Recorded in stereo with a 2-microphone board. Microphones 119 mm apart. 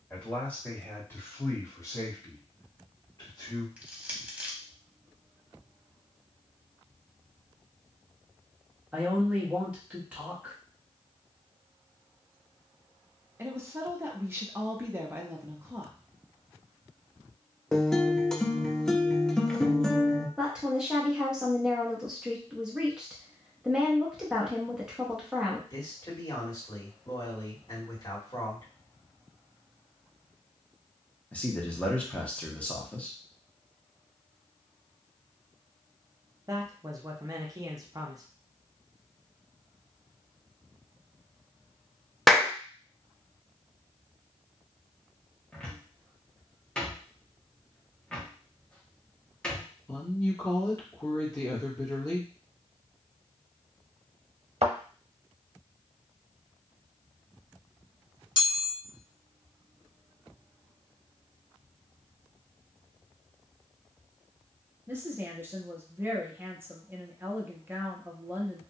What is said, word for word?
At last they had to flee for safety to two I only want to talk. And it was settled that we should all be there by eleven o'clock. But when the shabby house on the narrow little street was reached, the man looked about him with a troubled frown. This to be honestly, loyally, and without fraud. I see that his letters passed through this office. That was what the Manichaeans promised. Fun, you call it? Queried the other bitterly. Missus Anderson was very handsome in an elegant gown of London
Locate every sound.
0.1 s a man speaking: 10° left (ahead or behind), 1.7 m; by 3.7 s 40° left (ahead or behind), 1.2 m
3.8 s crushing: 10° right (ahead or behind), 0.6 m
8.9 s a man speaking: 10° right (ahead or behind), 1.0 m
13.4 s a woman speaking: 20° right (ahead or behind), 0.7 m
17.7 s a guitar: 5° left (ahead or behind), 0.5 m
20.4 s a woman speaking: 5° right (ahead or behind), 0.6 m
25.7 s a man speaking: 35° left (ahead or behind), 2.0 m
31.3 s a man speaking: 10° left (ahead or behind), 0.9 m
36.5 s a man speaking: 30° right (ahead or behind), 0.7 m
42.3 s a clap: centre (ahead or behind), 0.5 m
45.5 s a cupboard door: 10° left (ahead or behind), 0.8 m
49.9 s a woman speaking: 35° left (ahead or behind), 1.3 m
54.6 s a thud: 65° right (ahead or behind), 0.7 m
58.4 s a chime: 50° left (ahead or behind), 1.6 m
64.9 s a woman speaking: 20° right (ahead or behind), 0.6 m